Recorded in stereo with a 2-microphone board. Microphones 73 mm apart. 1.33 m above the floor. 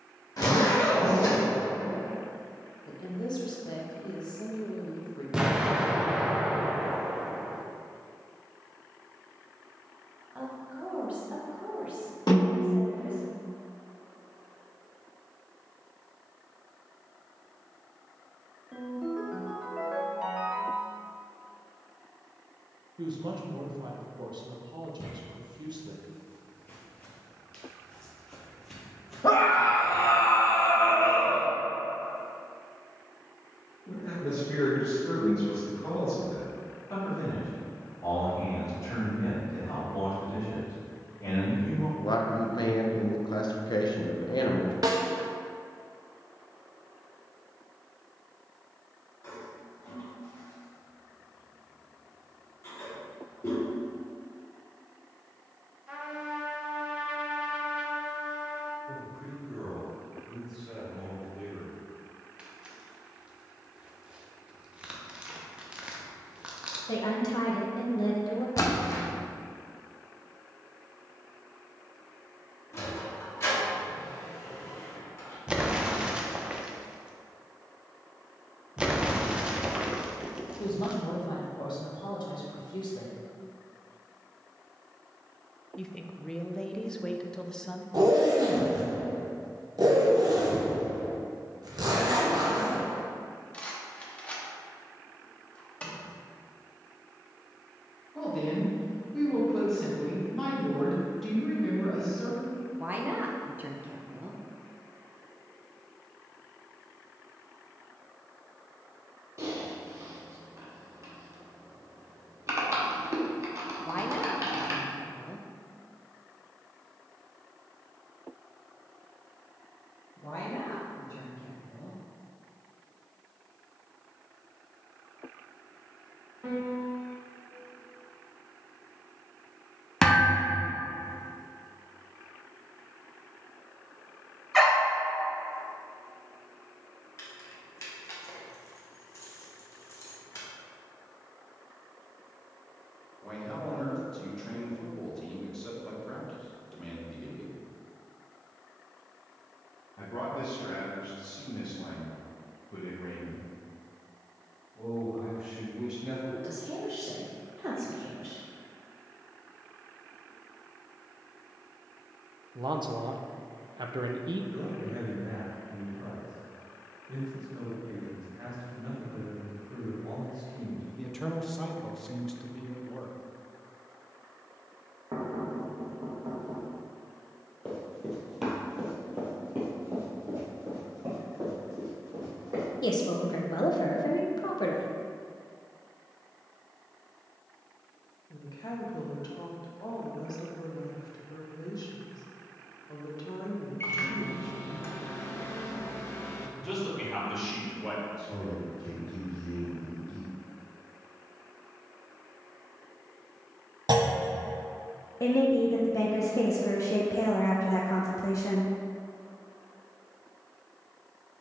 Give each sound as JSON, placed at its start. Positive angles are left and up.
{"t": 0.4, "sound": "a zipper", "side_deg": 60, "distance_m": 2.0}
{"t": 2.9, "sound": "a woman speaking", "side_deg": 75, "distance_m": 1.1}
{"t": 5.3, "sound": "an explosion", "side_deg": -10, "distance_m": 0.6}
{"t": 10.3, "sound": "a woman speaking", "side_deg": -20, "distance_m": 1.4}
{"t": 12.3, "sound": "a snare drum", "side_deg": 80, "distance_m": 1.9}
{"t": 18.7, "sound": "a ringtone", "side_deg": -10, "distance_m": 1.0}
{"t": 23.0, "sound": "a woman speaking", "side_deg": -85, "distance_m": 0.9}
{"t": 25.0, "sound": "footsteps", "side_deg": 45, "distance_m": 1.9}
{"t": 29.2, "sound": "a scream", "side_deg": 50, "distance_m": 1.3}
{"t": 33.9, "sound": "a man speaking", "side_deg": 40, "distance_m": 1.8}
{"t": 36.9, "sound": "a man speaking", "side_deg": 60, "distance_m": 2.0}
{"t": 42.0, "sound": "a man speaking", "side_deg": 85, "distance_m": 0.7}
{"t": 44.8, "sound": "a snare drum", "side_deg": -55, "distance_m": 0.7}
{"t": 49.2, "sound": "a toilet flushing", "side_deg": 40, "distance_m": 2.0}
{"t": 55.9, "sound": "a trumpet", "side_deg": -15, "distance_m": 1.0}
{"t": 58.9, "sound": "a man speaking", "side_deg": -15, "distance_m": 1.6}
{"t": 62.4, "sound": "tearing paper", "side_deg": -15, "distance_m": 0.7}
{"t": 66.9, "sound": "a woman speaking", "side_deg": 70, "distance_m": 0.8}
{"t": 68.6, "sound": "a splash", "side_deg": 50, "distance_m": 0.8}
{"t": 72.7, "sound": "a sliding door", "side_deg": 40, "distance_m": 1.5}
{"t": 75.5, "sound": "an explosion", "side_deg": -15, "distance_m": 0.6}
{"t": 80.6, "sound": "a woman speaking", "side_deg": 90, "distance_m": 1.4}
{"t": 85.8, "sound": "a woman speaking", "side_deg": 10, "distance_m": 0.5}
{"t": 87.9, "sound": "a zipper", "side_deg": -65, "distance_m": 0.9}
{"t": 93.5, "sound": "a rattle", "side_deg": 20, "distance_m": 1.0}
{"t": 98.2, "sound": "a woman speaking", "side_deg": 5, "distance_m": 1.9}
{"t": 102.7, "sound": "a woman speaking", "side_deg": -25, "distance_m": 0.7}
{"t": 109.4, "sound": "typing on a keyboard", "side_deg": -45, "distance_m": 1.0}
{"t": 113.8, "sound": "a woman speaking", "side_deg": 20, "distance_m": 0.6}
{"t": 120.2, "sound": "a woman speaking", "side_deg": 55, "distance_m": 1.2}
{"t": 126.4, "sound": "a piano", "side_deg": -40, "distance_m": 1.8}
{"t": 130.0, "sound": "a thud", "side_deg": 10, "distance_m": 0.8}
{"t": 134.5, "sound": "a dog barking", "side_deg": 0, "distance_m": 1.5}
{"t": 137.2, "sound": "keys jangling", "side_deg": 40, "distance_m": 1.2}
{"t": 143.2, "sound": "a man speaking", "side_deg": 10, "distance_m": 1.4}
{"t": 150.0, "sound": "a man speaking", "side_deg": 75, "distance_m": 1.0}
{"t": 154.8, "sound": "a man speaking", "side_deg": -15, "distance_m": 1.9}
{"t": 156.3, "sound": "a woman speaking", "side_deg": -40, "distance_m": 0.7}
{"t": 162.6, "sound": "a man speaking", "side_deg": -85, "distance_m": 0.5}
{"t": 164.5, "sound": "a man speaking", "side_deg": -65, "distance_m": 1.7}
{"t": 171.0, "sound": "a man speaking", "side_deg": 5, "distance_m": 0.7}
{"t": 175.1, "sound": "knocking", "side_deg": -70, "distance_m": 1.2}
{"t": 177.7, "sound": "running footsteps", "side_deg": 15, "distance_m": 1.9}
{"t": 182.8, "sound": "a woman speaking", "side_deg": 70, "distance_m": 0.7}
{"t": 188.3, "sound": "a woman speaking", "side_deg": 65, "distance_m": 1.0}
{"t": 193.8, "sound": "a microwave", "side_deg": 35, "distance_m": 0.7}
{"t": 196.6, "sound": "a man speaking", "side_deg": 0, "distance_m": 1.7}
{"t": 198.2, "sound": "a man speaking", "side_deg": 65, "distance_m": 2.0}
{"t": 203.9, "sound": "a clunk", "side_deg": -70, "distance_m": 0.8}
{"t": 205.2, "sound": "a woman speaking", "side_deg": 45, "distance_m": 0.6}